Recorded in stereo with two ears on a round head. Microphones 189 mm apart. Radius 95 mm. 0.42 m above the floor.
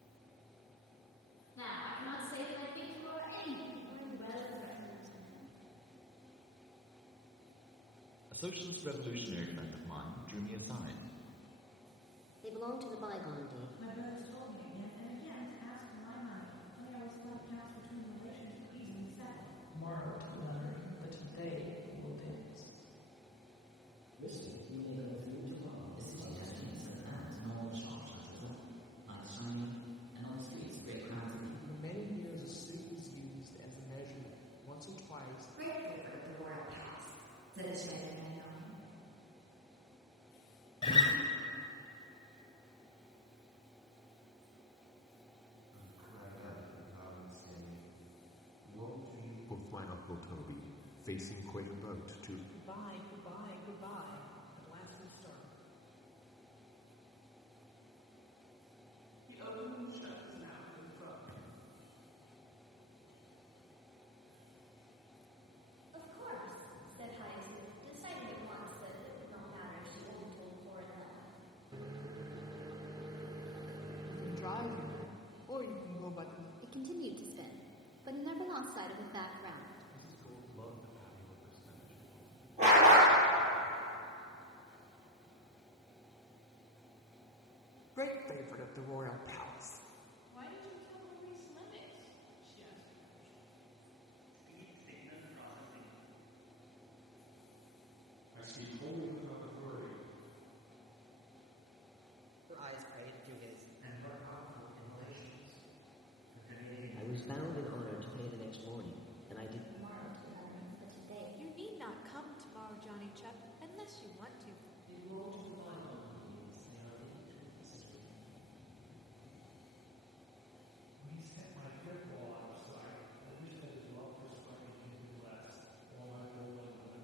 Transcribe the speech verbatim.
Now, I cannot say that I think you are any very well threatened. A socialist revolutionary friend of mine drew me aside. They belong to the bygone day. My brothers told me again and again to ask for my money. I always felt cast between the relations of ease and settle. Tomorrow, Leonard, but today will dance. Listen, you will go through tomorrow. This is what destiny is and no one shops as well. On the shining and on the streets, great crowds of people. For many years, a suit was used as a measure. Once or twice. Great work of the royal palace, said the Shannon man. Fly off Toby, facing quite a boat to goodbye, goodbye, goodbye. At last we start. The oven shuts now in front. Of course, said Hyacinth, deciding at once that it would not matter if she only told Florida. You can drive, or you can go by the... It continued to spin, but it never lost sight of the background. Great favorite of the royal palace. Why did you kill Maurice Lennox? She asked. I speak wholly without authority. Her eyes prayed to his and her powerful inhalations. I was bound in honor to pay the next morning, and I did. Tomorrow to eleven, but today. You need not come tomorrow, Johnny Chuck, unless you want to. You won't want to.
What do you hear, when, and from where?
1.6 s a woman speaking: 10° left (ahead or behind), 4 m
3.7 s a woman speaking: 35° right (ahead or behind), 1.1 m
8.3 s a man speaking: 5° right (ahead or behind), 1.1 m
12.4 s a woman speaking: centre (ahead or behind), 0.8 m
13.8 s a woman speaking: 65° left (ahead or behind), 3 m
19.7 s a woman speaking: 55° left (ahead or behind), 2 m
24.2 s a man speaking: 65° right (ahead or behind), 4 m
26.0 s a man speaking: 55° right (ahead or behind), 4 m
31.7 s a woman speaking: 20° left (ahead or behind), 1.2 m
35.6 s a woman speaking: 50° right (ahead or behind), 4 m
40.8 s a guitar: 25° left (ahead or behind), 1.4 m
45.7 s a man speaking: 25° right (ahead or behind), 3.5 m
49.5 s a man speaking: 15° left (ahead or behind), 0.7 m
52.5 s a man speaking: 10° left (ahead or behind), 1.3 m
59.3 s a woman speaking: 15° right (ahead or behind), 4.5 m
61.3 s an explosion: 10° right (ahead or behind), 0.7 m
65.9 s a woman speaking: 30° right (ahead or behind), 2.5 m
71.7 s a microwave: 20° right (ahead or behind), 0.5 m
74.1 s a woman speaking: 20° left (ahead or behind), 0.8 m
76.6 s a woman speaking: 20° right (ahead or behind), 0.7 m
79.9 s a man speaking: 5° left (ahead or behind), 1.6 m
82.6 s a dog barking: 35° right (ahead or behind), 4 m
88.0 s a woman speaking: 15° left (ahead or behind), 0.8 m
90.3 s a woman speaking: centre (ahead or behind), 3.5 m
94.3 s a man speaking: 50° right (ahead or behind), 3 m
98.3 s a man speaking: 65° right (ahead or behind), 3 m
102.5 s a man speaking: 30° right (ahead or behind), 1.0 m
103.8 s a man speaking: 45° right (ahead or behind), 4 m
106.9 s a man speaking: 5° left (ahead or behind), 0.9 m
109.8 s a woman speaking: 35° right (ahead or behind), 1.0 m
111.4 s a woman speaking: centre (ahead or behind), 1.0 m
114.9 s a woman speaking: 60° right (ahead or behind), 2.5 m
121.0 s a man speaking: 35° right (ahead or behind), 4.5 m